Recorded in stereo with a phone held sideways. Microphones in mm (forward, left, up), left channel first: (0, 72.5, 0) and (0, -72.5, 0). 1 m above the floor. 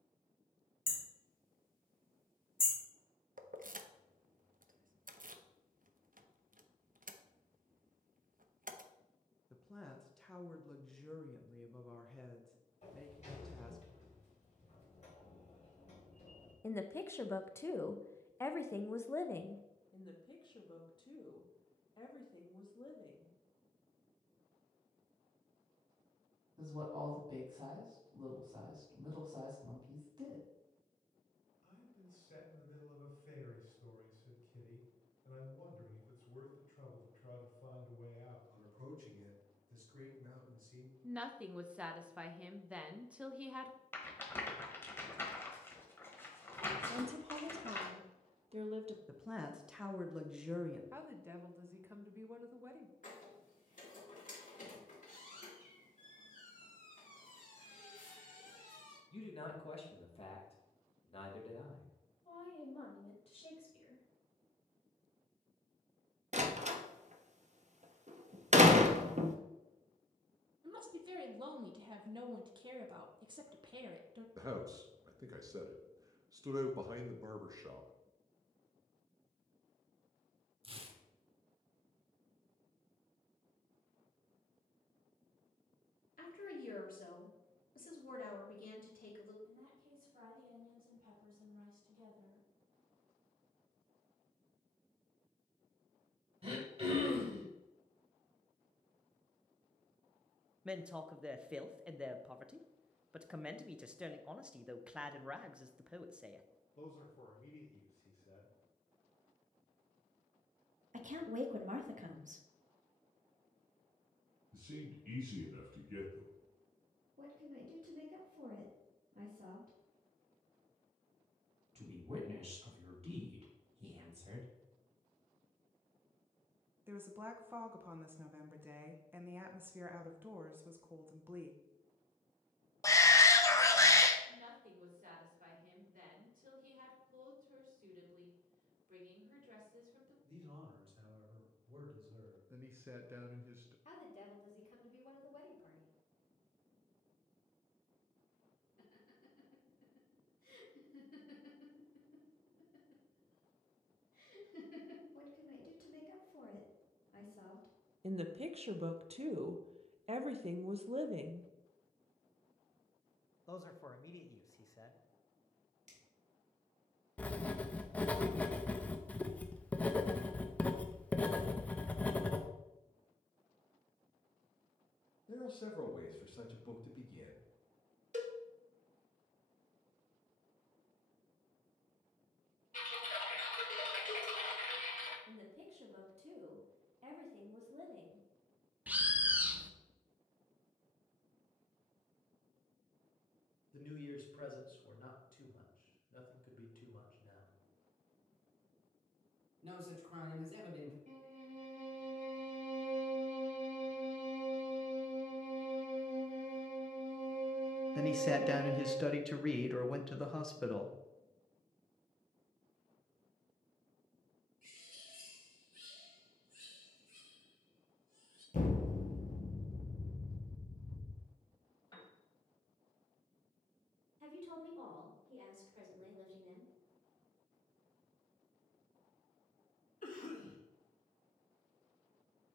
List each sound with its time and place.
0.9 s hammering: 75° left (ahead or behind), 1.4 m
3.4 s keys jangling: 70° right (ahead or behind), 0.5 m
9.5 s a woman speaking: 5° left (ahead or behind), 0.8 m
12.8 s a sliding door: 55° left (ahead or behind), 2 m
16.6 s a woman speaking: 15° left (ahead or behind), 0.6 m
19.9 s a woman speaking: 35° left (ahead or behind), 1.3 m
26.6 s a woman speaking: 40° right (ahead or behind), 2.5 m
31.6 s a man speaking: 65° left (ahead or behind), 3 m
38.5 s a man speaking: 75° right (ahead or behind), 3 m
41.0 s a woman speaking: 10° right (ahead or behind), 0.6 m
43.9 s a rattle: 15° left (ahead or behind), 1.1 m
46.9 s a woman speaking: 45° right (ahead or behind), 0.9 m
49.1 s a woman speaking: 5° right (ahead or behind), 0.8 m
50.9 s a woman speaking: 15° right (ahead or behind), 0.8 m
53.0 s a squeak: 65° left (ahead or behind), 2 m
59.1 s a man speaking: 45° left (ahead or behind), 1.5 m
62.2 s a woman speaking: 45° left (ahead or behind), 2 m
66.3 s a door slam: 55° right (ahead or behind), 0.7 m
70.6 s a woman speaking: 35° right (ahead or behind), 0.9 m
74.4 s a man speaking: 25° right (ahead or behind), 0.9 m
80.6 s tearing paper: 40° right (ahead or behind), 0.7 m
86.2 s a woman speaking: 75° left (ahead or behind), 2.0 m
89.4 s a woman speaking: 80° right, 3.5 m
96.4 s throat clearing: 45° right (ahead or behind), 2.5 m
100.7 s a man speaking: 5° right (ahead or behind), 0.5 m
106.8 s a man speaking: 50° left (ahead or behind), 1.2 m
110.9 s a woman speaking: 60° right (ahead or behind), 0.9 m
114.5 s a man speaking: 85° right, 3.5 m
117.2 s a woman speaking: 70° right (ahead or behind), 1.4 m
121.8 s a woman speaking: 45° right (ahead or behind), 3 m
126.9 s a woman speaking: 15° right (ahead or behind), 0.8 m
132.8 s a shout: 20° left (ahead or behind), 0.7 m
134.3 s a woman speaking: 75° right (ahead or behind), 2 m
140.2 s a man speaking: 40° right (ahead or behind), 2.5 m
142.5 s a man speaking: 15° right (ahead or behind), 0.6 m
143.8 s a woman speaking: 55° left (ahead or behind), 2 m
148.8 s laughter: 75° left (ahead or behind), 2 m
155.1 s a woman speaking: 80° left, 2 m
158.0 s a woman speaking: 45° right (ahead or behind), 0.6 m
163.5 s a man speaking: 25° left (ahead or behind), 0.7 m
165.9 s a finger snap: 55° right (ahead or behind), 2 m
167.2 s writing: 10° left (ahead or behind), 0.6 m
175.3 s a man speaking: 35° left (ahead or behind), 1.4 m
178.1 s a cowbell: 55° right (ahead or behind), 1.0 m
182.7 s typing on a keyboard: 65° left (ahead or behind), 1.4 m
185.3 s a woman speaking: 50° right (ahead or behind), 1.9 m
188.9 s a bird: 10° right (ahead or behind), 0.5 m
193.7 s a man speaking: 75° left (ahead or behind), 1.6 m
199.6 s a man speaking: 45° right (ahead or behind), 3 m
201.1 s a violin: 55° right (ahead or behind), 1.5 m
207.9 s a man speaking: 5° left (ahead or behind), 0.8 m
214.6 s a bird: 80° right, 3.5 m
218.5 s an explosion: 65° left (ahead or behind), 1.0 m
221.9 s a piano: 30° left (ahead or behind), 1.8 m
224.2 s a woman speaking: 60° right (ahead or behind), 3 m
230.0 s a cough: 70° left (ahead or behind), 2 m